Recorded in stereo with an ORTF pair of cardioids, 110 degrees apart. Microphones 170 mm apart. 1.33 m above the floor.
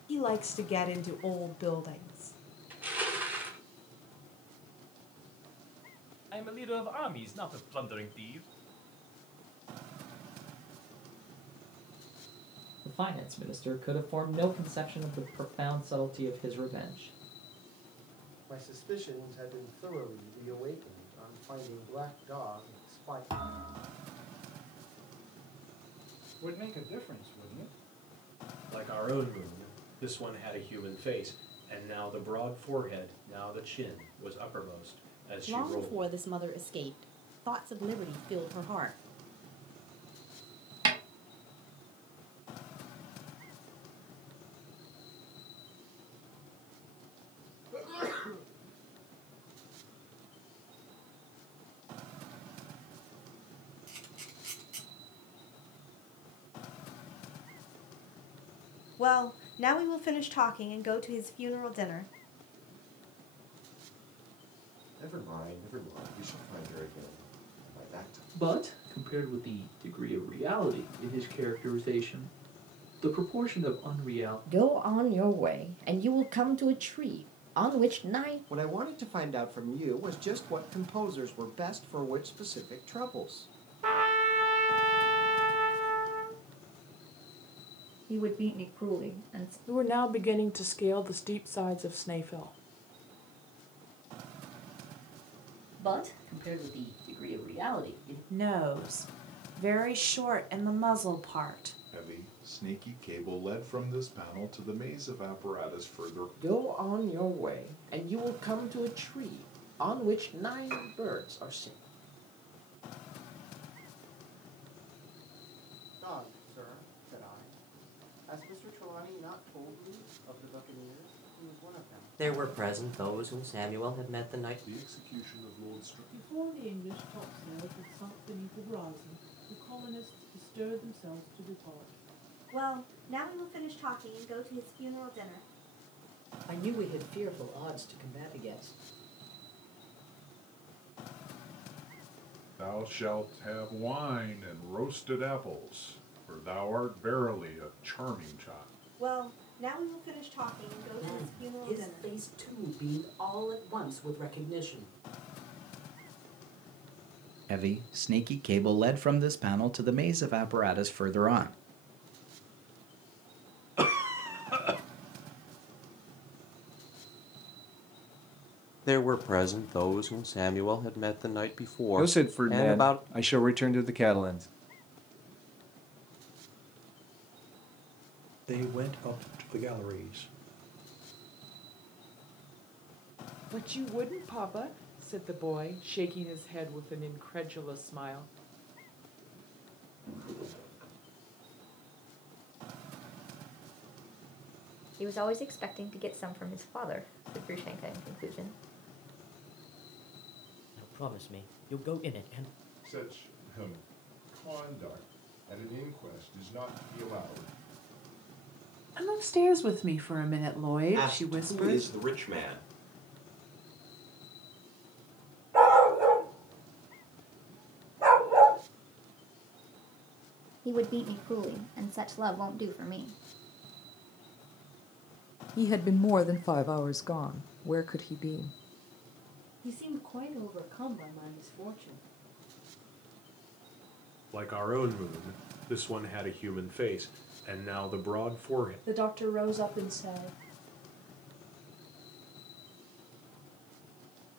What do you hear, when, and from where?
0.1 s a woman speaking: 40° left, 0.8 m
2.7 s crushing: 10° right, 1.2 m
6.3 s a man speaking: straight ahead, 1.4 m
12.8 s a man speaking: 30° right, 0.9 m
18.5 s a man speaking: 25° right, 3.5 m
23.3 s a thud: 30° right, 1.9 m
26.4 s a man speaking: 40° right, 2.5 m
28.7 s a man speaking: 50° right, 2 m
35.5 s a woman speaking: 35° right, 0.9 m
40.9 s a snare drum: 30° right, 1.2 m
47.7 s a sneeze: 5° right, 2.0 m
53.9 s a camera shutter: 50° right, 2.5 m
59.0 s a woman speaking: 55° left, 0.9 m
65.0 s a man speaking: 25° right, 3 m
68.3 s a man speaking: 35° right, 2.5 m
74.5 s a man speaking: 50° right, 1.0 m
78.5 s a man speaking: 35° right, 1.1 m
83.8 s a trumpet: 45° right, 1.1 m
88.1 s a woman speaking: 5° right, 1.6 m
89.7 s a woman speaking: 15° left, 0.9 m
95.8 s a man speaking: 45° right, 4 m
98.3 s a woman speaking: 65° right, 1.1 m
101.9 s a man speaking: 25° right, 1.7 m
106.4 s a man speaking: 20° right, 1.5 m
110.7 s a piano: 65° right, 1.6 m
116.0 s a man speaking: 45° right, 3 m
122.2 s a man speaking: 15° right, 1.4 m
124.7 s a man speaking: 25° right, 2 m
126.1 s a woman speaking: 25° right, 3 m
132.5 s a woman speaking: 50° right, 2.5 m
136.5 s a man speaking: 50° right, 1.9 m
142.6 s a man speaking: 10° right, 1.8 m
149.0 s a woman speaking: 30° right, 3 m
151.0 s a man speaking: 30° right, 3.5 m
157.5 s a man speaking: 65° right, 0.6 m
163.8 s a cough: 15° right, 1.0 m
168.9 s a man speaking: 25° left, 0.6 m
172.0 s a man speaking: straight ahead, 0.6 m
178.5 s a man speaking: 60° right, 0.9 m
183.5 s a woman speaking: 5° right, 1.1 m
190.1 s a drawer: 15° right, 1.8 m
195.0 s a woman speaking: 10° left, 1.1 m
200.8 s a man speaking: 45° left, 0.8 m
202.8 s a man speaking: 45° right, 2.5 m
209.0 s a woman speaking: 10° right, 1.1 m
210.9 s a man speaking: 45° right, 2.0 m
215.5 s a dog barking: 20° right, 3 m
220.7 s a woman speaking: 25° right, 0.8 m
225.6 s a woman speaking: 20° left, 0.5 m
229.6 s a woman speaking: 50° right, 1.8 m
234.3 s a man speaking: 10° right, 1.2 m
238.9 s a woman speaking: 55° right, 1.8 m